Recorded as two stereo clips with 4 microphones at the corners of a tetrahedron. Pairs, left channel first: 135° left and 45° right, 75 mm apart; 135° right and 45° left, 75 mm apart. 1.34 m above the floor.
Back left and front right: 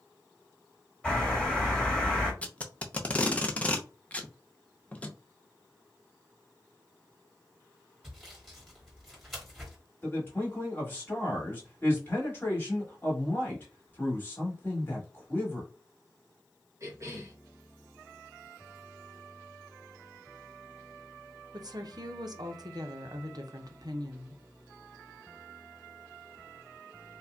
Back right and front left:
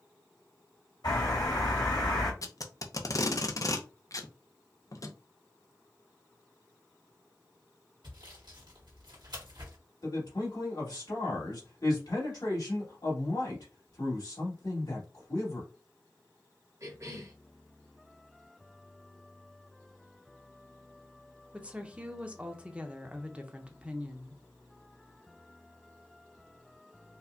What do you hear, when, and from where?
1.0 s a bird: 150° right, 2 m
2.4 s tape being pulled: 155° right, 0.6 m
8.0 s sawing: 40° left, 1.8 m
10.0 s a man speaking: 165° right, 2 m
16.8 s a cough: straight ahead, 1.4 m
21.5 s a woman speaking: 25° right, 0.7 m